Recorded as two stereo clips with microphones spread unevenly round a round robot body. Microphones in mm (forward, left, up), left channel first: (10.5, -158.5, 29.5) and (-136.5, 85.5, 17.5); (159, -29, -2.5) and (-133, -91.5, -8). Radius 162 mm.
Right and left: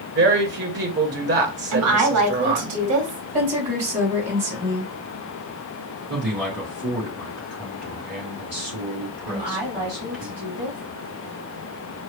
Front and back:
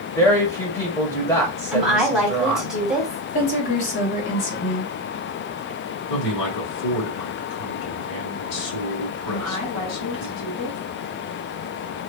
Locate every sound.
0.1 s a woman speaking: 90° left, 1.2 m
1.7 s a woman speaking: 105° left, 1.8 m
3.3 s a woman speaking: 60° left, 2.5 m
6.1 s a man speaking: 35° left, 3.5 m
9.3 s a woman speaking: 60° left, 2.5 m